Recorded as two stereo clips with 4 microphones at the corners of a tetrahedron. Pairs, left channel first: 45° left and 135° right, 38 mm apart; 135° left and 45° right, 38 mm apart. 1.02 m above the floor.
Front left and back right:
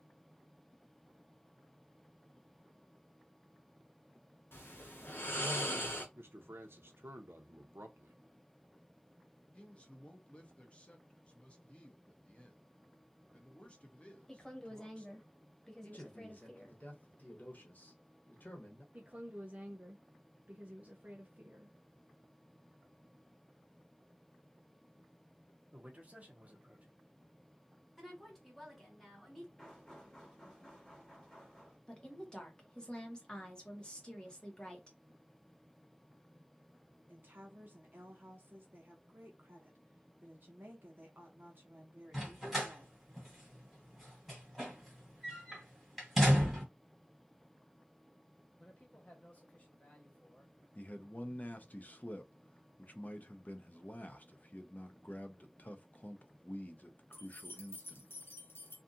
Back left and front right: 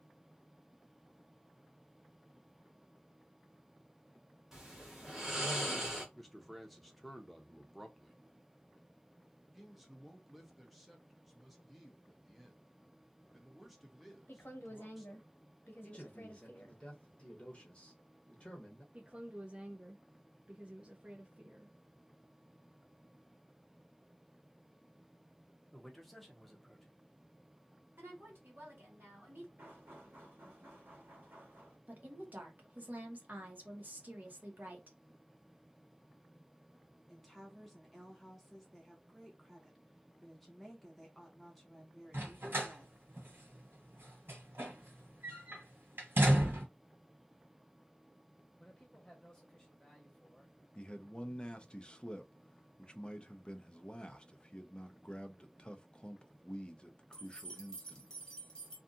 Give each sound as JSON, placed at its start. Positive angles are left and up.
{"t": 4.5, "sound": "snoring", "azimuth_deg": 30, "distance_m": 1.1}
{"t": 6.2, "sound": "a man speaking", "azimuth_deg": -135, "distance_m": 0.7}
{"t": 9.5, "sound": "a man speaking", "azimuth_deg": 40, "distance_m": 0.8}
{"t": 14.3, "sound": "a woman speaking", "azimuth_deg": 125, "distance_m": 1.1}
{"t": 15.8, "sound": "a man speaking", "azimuth_deg": 80, "distance_m": 0.9}
{"t": 18.9, "sound": "a woman speaking", "azimuth_deg": -95, "distance_m": 0.5}
{"t": 25.7, "sound": "a man speaking", "azimuth_deg": -135, "distance_m": 0.8}
{"t": 28.0, "sound": "a woman speaking", "azimuth_deg": -40, "distance_m": 1.7}
{"t": 29.6, "sound": "knocking", "azimuth_deg": -40, "distance_m": 1.4}
{"t": 31.9, "sound": "a woman speaking", "azimuth_deg": -20, "distance_m": 1.1}
{"t": 37.1, "sound": "a woman speaking", "azimuth_deg": -135, "distance_m": 1.3}
{"t": 42.1, "sound": "a dog barking", "azimuth_deg": -50, "distance_m": 1.9}
{"t": 48.6, "sound": "a man speaking", "azimuth_deg": 65, "distance_m": 1.2}
{"t": 50.8, "sound": "a man speaking", "azimuth_deg": 75, "distance_m": 0.5}
{"t": 57.1, "sound": "keys jangling", "azimuth_deg": 60, "distance_m": 1.0}